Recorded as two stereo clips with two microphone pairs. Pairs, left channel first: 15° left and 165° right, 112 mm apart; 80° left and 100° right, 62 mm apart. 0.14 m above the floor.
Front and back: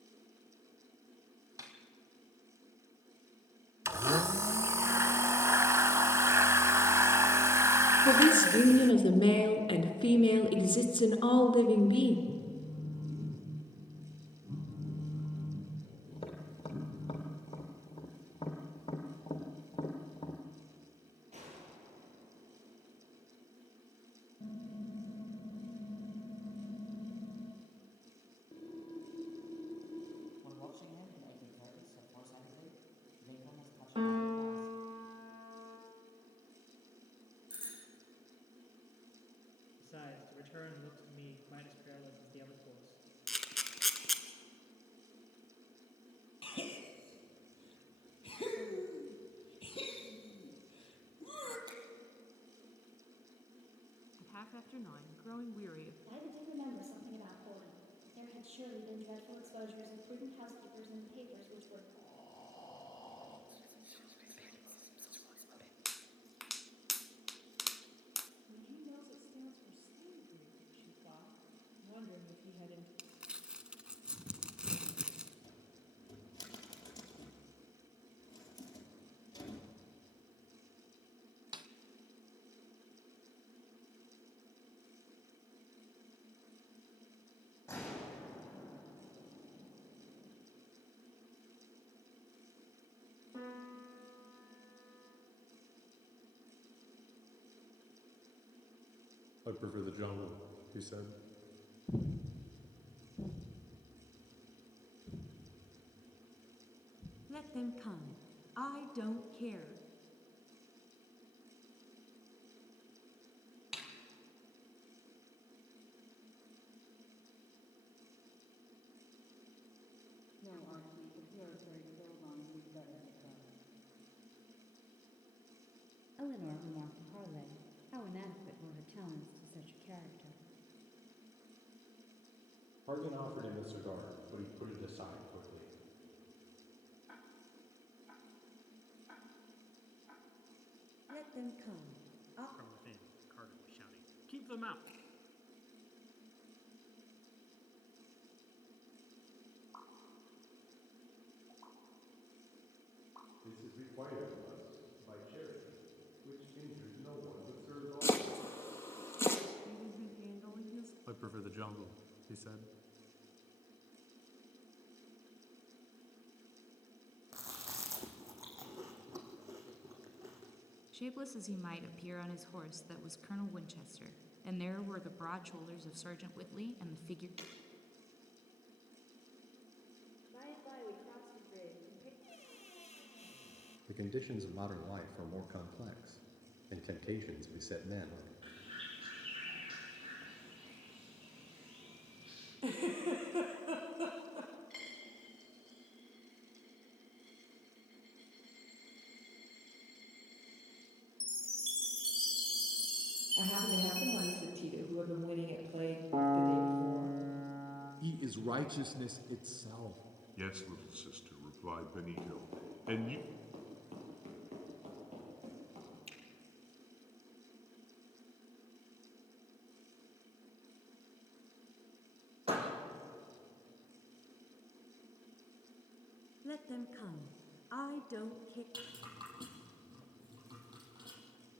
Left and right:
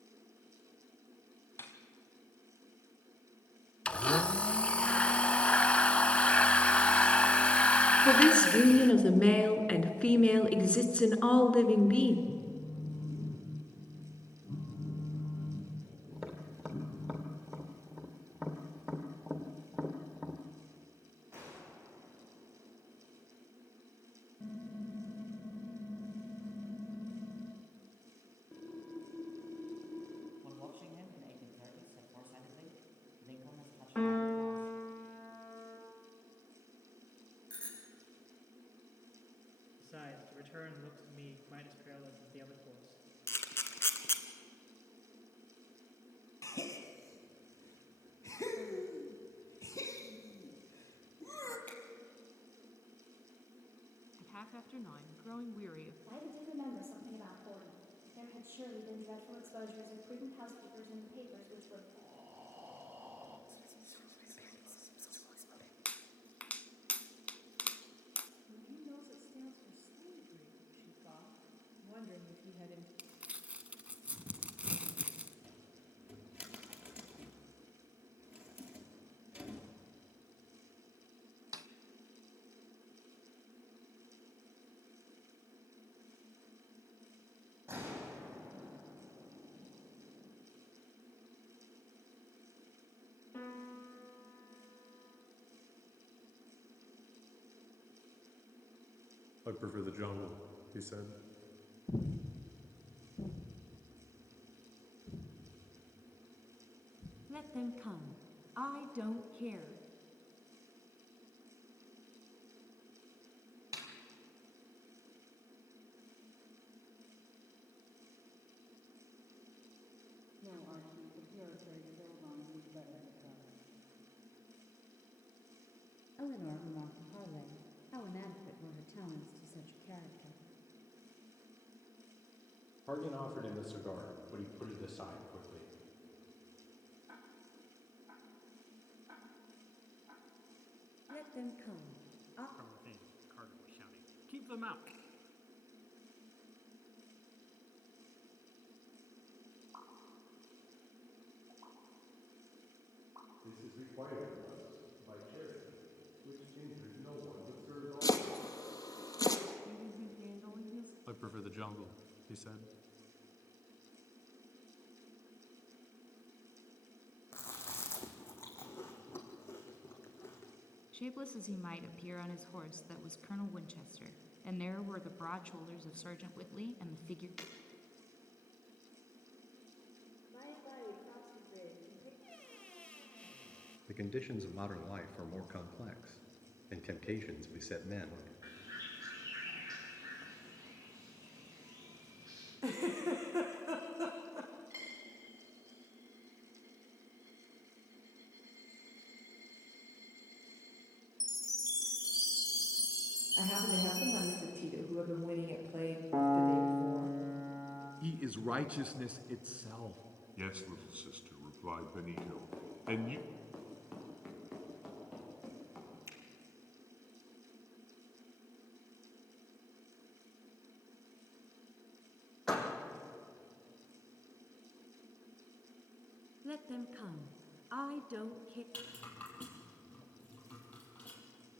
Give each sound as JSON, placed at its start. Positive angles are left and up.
{"t": 1.6, "sound": "a snare drum", "azimuth_deg": 130, "distance_m": 2.5}
{"t": 3.9, "sound": "a blender", "azimuth_deg": 140, "distance_m": 0.7}
{"t": 8.1, "sound": "a woman speaking", "azimuth_deg": 10, "distance_m": 2.0}
{"t": 12.3, "sound": "a phone buzzing", "azimuth_deg": 135, "distance_m": 7.0}
{"t": 16.1, "sound": "tapping", "azimuth_deg": -30, "distance_m": 2.5}
{"t": 21.3, "sound": "a gunshot", "azimuth_deg": -150, "distance_m": 6.5}
{"t": 24.4, "sound": "typing on a keyboard", "azimuth_deg": 10, "distance_m": 2.5}
{"t": 30.4, "sound": "a man speaking", "azimuth_deg": -40, "distance_m": 4.5}
{"t": 34.0, "sound": "a piano", "azimuth_deg": 150, "distance_m": 6.5}
{"t": 37.5, "sound": "a bicycle bell", "azimuth_deg": 150, "distance_m": 6.0}
{"t": 39.8, "sound": "a man speaking", "azimuth_deg": -40, "distance_m": 2.5}
{"t": 43.3, "sound": "a camera shutter", "azimuth_deg": 100, "distance_m": 1.8}
{"t": 46.4, "sound": "a gasp", "azimuth_deg": 50, "distance_m": 2.0}
{"t": 51.7, "sound": "a finger snap", "azimuth_deg": 140, "distance_m": 4.5}
{"t": 54.2, "sound": "a woman speaking", "azimuth_deg": 45, "distance_m": 1.1}
{"t": 56.1, "sound": "a woman speaking", "azimuth_deg": -150, "distance_m": 5.5}
{"t": 62.0, "sound": "breathing", "azimuth_deg": -45, "distance_m": 4.5}
{"t": 63.5, "sound": "whispering", "azimuth_deg": 115, "distance_m": 1.9}
{"t": 65.8, "sound": "a pop", "azimuth_deg": 105, "distance_m": 0.6}
{"t": 68.5, "sound": "a woman speaking", "azimuth_deg": -140, "distance_m": 3.5}
{"t": 73.0, "sound": "crumpling", "azimuth_deg": -100, "distance_m": 1.0}
{"t": 75.4, "sound": "a cupboard door", "azimuth_deg": -40, "distance_m": 3.0}
{"t": 81.5, "sound": "a snare drum", "azimuth_deg": -120, "distance_m": 0.8}
{"t": 87.7, "sound": "a gunshot", "azimuth_deg": -55, "distance_m": 8.0}
{"t": 93.3, "sound": "a piano", "azimuth_deg": 135, "distance_m": 4.5}
{"t": 99.5, "sound": "a man speaking", "azimuth_deg": -130, "distance_m": 2.5}
{"t": 101.9, "sound": "breathing", "azimuth_deg": 90, "distance_m": 2.0}
{"t": 107.3, "sound": "a woman speaking", "azimuth_deg": -65, "distance_m": 1.5}
{"t": 113.7, "sound": "a snare drum", "azimuth_deg": -80, "distance_m": 3.5}
{"t": 120.4, "sound": "a woman speaking", "azimuth_deg": -55, "distance_m": 4.0}
{"t": 126.2, "sound": "a woman speaking", "azimuth_deg": 115, "distance_m": 3.0}
{"t": 132.9, "sound": "a man speaking", "azimuth_deg": 165, "distance_m": 6.0}
{"t": 137.1, "sound": "ticking", "azimuth_deg": -85, "distance_m": 7.5}
{"t": 141.1, "sound": "a woman speaking", "azimuth_deg": 130, "distance_m": 2.5}
{"t": 142.6, "sound": "a man speaking", "azimuth_deg": -65, "distance_m": 1.2}
{"t": 144.9, "sound": "a finger snap", "azimuth_deg": 145, "distance_m": 7.5}
{"t": 149.7, "sound": "a pop", "azimuth_deg": -65, "distance_m": 8.0}
{"t": 153.4, "sound": "a man speaking", "azimuth_deg": -95, "distance_m": 7.5}
{"t": 158.0, "sound": "chopping", "azimuth_deg": 80, "distance_m": 2.0}
{"t": 159.7, "sound": "a woman speaking", "azimuth_deg": -65, "distance_m": 1.8}
{"t": 161.1, "sound": "a man speaking", "azimuth_deg": -165, "distance_m": 1.1}
{"t": 167.3, "sound": "chewing", "azimuth_deg": 130, "distance_m": 3.0}
{"t": 170.9, "sound": "a woman speaking", "azimuth_deg": 100, "distance_m": 1.1}
{"t": 177.4, "sound": "breaking glass", "azimuth_deg": 160, "distance_m": 5.5}
{"t": 180.3, "sound": "a woman speaking", "azimuth_deg": 85, "distance_m": 3.5}
{"t": 182.2, "sound": "a squeak", "azimuth_deg": 5, "distance_m": 2.0}
{"t": 183.9, "sound": "a man speaking", "azimuth_deg": 150, "distance_m": 2.0}
{"t": 188.4, "sound": "a bird", "azimuth_deg": -125, "distance_m": 8.0}
{"t": 192.6, "sound": "a giggle", "azimuth_deg": -130, "distance_m": 4.0}
{"t": 194.7, "sound": "a dropped coin", "azimuth_deg": -75, "distance_m": 9.0}
{"t": 201.2, "sound": "a chime", "azimuth_deg": 95, "distance_m": 4.0}
{"t": 203.4, "sound": "a woman speaking", "azimuth_deg": -150, "distance_m": 4.0}
{"t": 206.1, "sound": "a piano", "azimuth_deg": -135, "distance_m": 3.0}
{"t": 208.0, "sound": "a man speaking", "azimuth_deg": -160, "distance_m": 1.4}
{"t": 210.4, "sound": "a man speaking", "azimuth_deg": -105, "distance_m": 1.6}
{"t": 212.2, "sound": "footsteps", "azimuth_deg": 165, "distance_m": 5.5}
{"t": 216.1, "sound": "a finger snap", "azimuth_deg": -140, "distance_m": 3.0}
{"t": 222.5, "sound": "a door slam", "azimuth_deg": 160, "distance_m": 5.0}
{"t": 226.4, "sound": "a woman speaking", "azimuth_deg": -45, "distance_m": 1.8}
{"t": 228.7, "sound": "a rattle", "azimuth_deg": 145, "distance_m": 5.0}